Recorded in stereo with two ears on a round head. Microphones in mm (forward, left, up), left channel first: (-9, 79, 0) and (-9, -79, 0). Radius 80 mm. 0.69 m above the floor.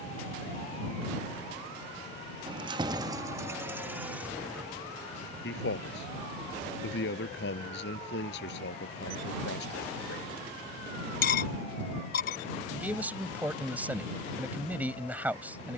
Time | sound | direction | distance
2.5 | keys jangling | 25° right (ahead or behind) | ?
5.4 | a man speaking | 65° left (ahead or behind) | ?
11.2 | cutlery clinking | 55° left (ahead or behind) | ?
12.7 | a man speaking | 10° right (ahead or behind) | ?